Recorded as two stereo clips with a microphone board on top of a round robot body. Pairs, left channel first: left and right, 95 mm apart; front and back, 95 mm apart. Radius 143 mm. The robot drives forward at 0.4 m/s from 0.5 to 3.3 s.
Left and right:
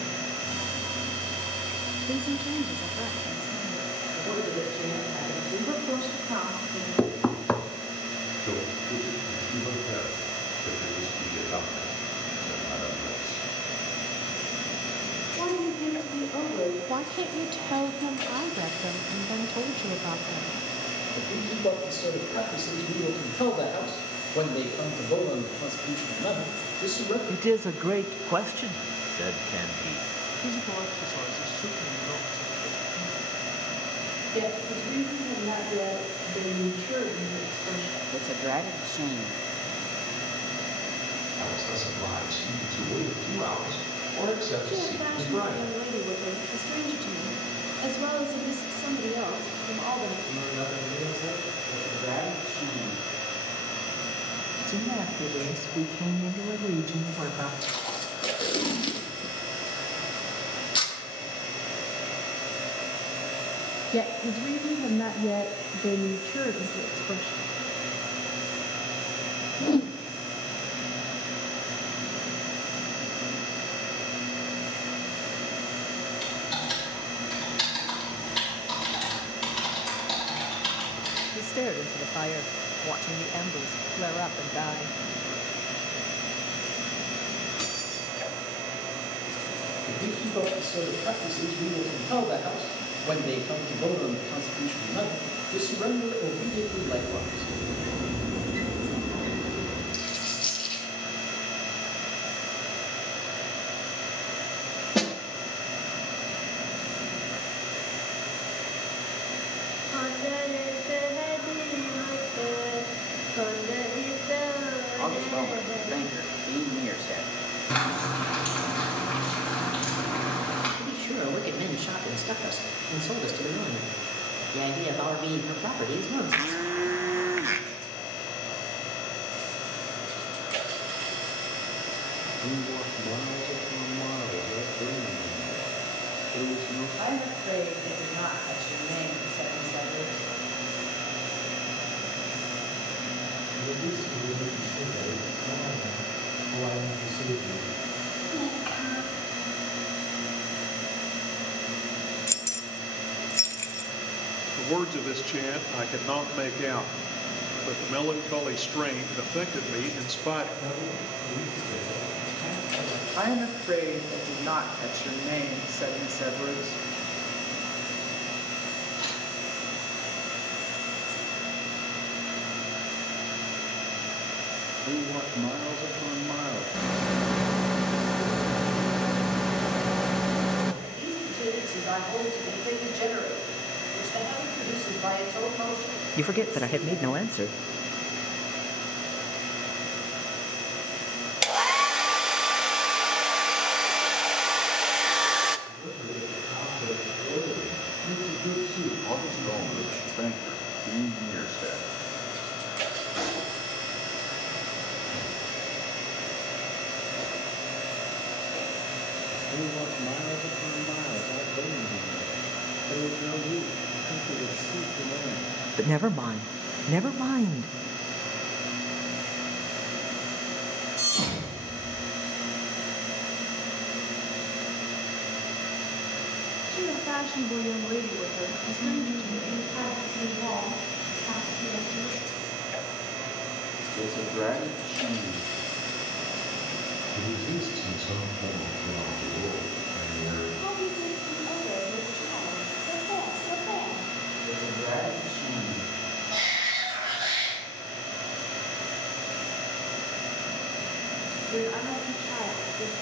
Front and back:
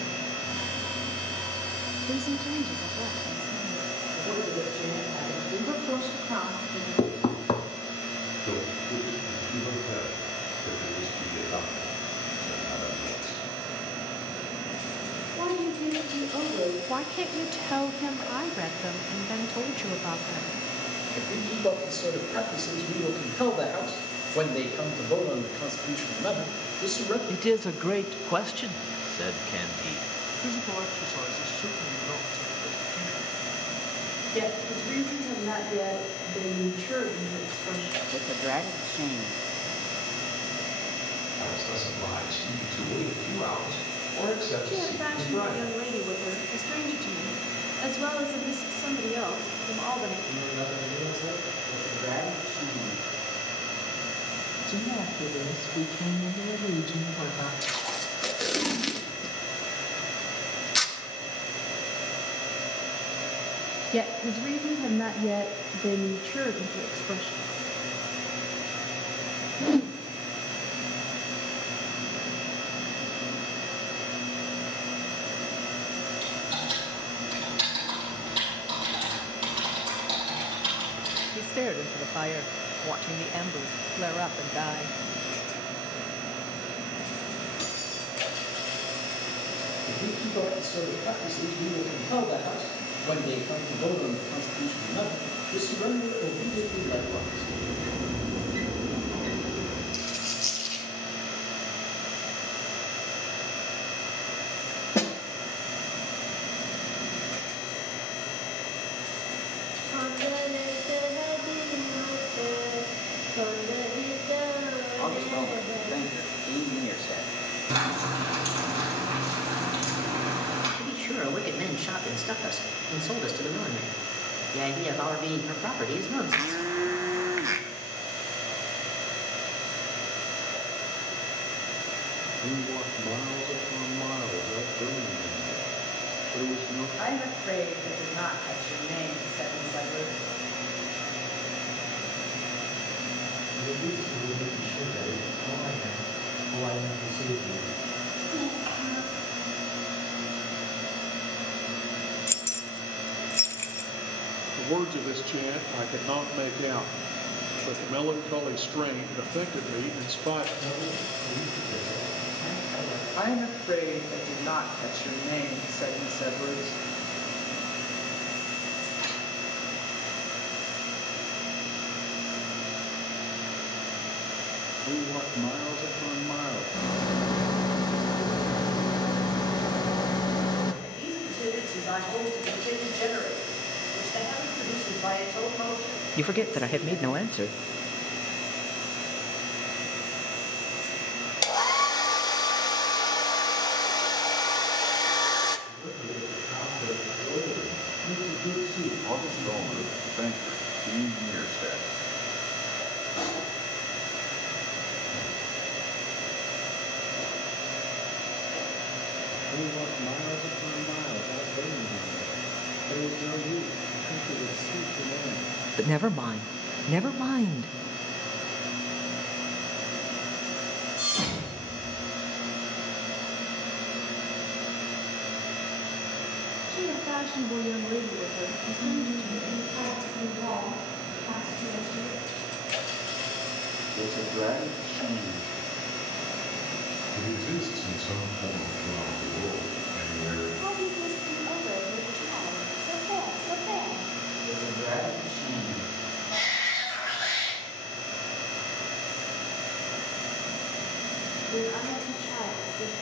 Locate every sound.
2.1 s a woman speaking: 145° right, 0.6 m; by 3.9 s 165° right, 0.9 m
4.1 s a man speaking: 145° right, 7 m
5.5 s a woman speaking: 130° right, 2 m
7.0 s knocking: 15° left, 0.7 m
8.4 s a man speaking: 30° left, 4.5 m
15.4 s a woman speaking: 145° left, 3 m
16.9 s a woman speaking: 95° right, 0.9 m
21.1 s a man speaking: 85° left, 3 m
27.3 s a man speaking: 80° right, 0.6 m
30.4 s a man speaking: 80° left, 1.3 m
34.3 s a woman speaking: 90° right, 3 m
38.1 s a man speaking: 115° right, 0.7 m
41.4 s a man speaking: 35° right, 7 m
44.6 s a woman speaking: 95° right, 1.5 m
50.3 s a man speaking: 150° right, 3.5 m
51.7 s a man speaking: 135° right, 4.5 m
54.7 s a woman speaking: 30° right, 1.4 m
57.6 s tape being pulled: 85° left, 1.5 m
63.9 s a woman speaking: 85° left, 1.0 m
69.6 s a whoosh: 90° left, 0.7 m
76.2 s typing on a keyboard: 175° left, 5 m
81.3 s a woman speaking: 120° left, 0.6 m
87.6 s keys jangling: 5° left, 5 m
89.9 s a man speaking: 15° right, 4.5 m
96.5 s a sliding door: 135° right, 1.7 m
99.9 s a dropped coin: 60° left, 1.3 m
105.0 s a snare drum: 5° left, 1.3 m
109.9 s singing: 170° right, 1.5 m
115.0 s a man speaking: 25° right, 1.5 m
117.7 s frying: 170° left, 3.5 m
120.8 s a man speaking: 100° right, 1.6 m
126.3 s a blender: 140° right, 0.8 m
132.4 s a man speaking: 110° left, 2 m
137.0 s a woman speaking: 70° right, 5 m
143.6 s a man speaking: 110° right, 5 m
148.3 s a child speaking: 175° left, 5.5 m
152.3 s keys jangling: 50° left, 0.6 m
154.6 s a man speaking: straight behind, 1.0 m
160.6 s a man speaking: 35° right, 5 m
163.2 s a woman speaking: 40° right, 1.7 m
169.0 s a camera shutter: 130° right, 7 m
174.8 s a man speaking: 70° right, 1.4 m
176.7 s a rattle: 5° left, 1.1 m
180.8 s a woman speaking: 45° right, 3.5 m
186.2 s a man speaking: 55° left, 0.6 m
191.4 s a hair dryer: 10° right, 0.8 m
195.7 s a man speaking: 55° right, 4.5 m
199.0 s a man speaking: 135° left, 1.6 m
203.1 s cutlery clinking: straight ahead, 6.5 m
209.5 s a man speaking: 35° left, 1.2 m
215.8 s a woman speaking: 115° right, 0.6 m
221.0 s a thud: 110° right, 3.5 m
226.7 s a woman speaking: 175° left, 1.5 m
228.8 s a woman speaking: 170° left, 5 m
234.0 s a man speaking: 175° right, 1.9 m
237.1 s a man speaking: 90° right, 4 m
240.6 s a woman speaking: 135° left, 3 m
244.4 s a man speaking: 140° right, 5.5 m
246.3 s a shout: 50° right, 4.5 m
251.5 s a woman speaking: straight ahead, 1.5 m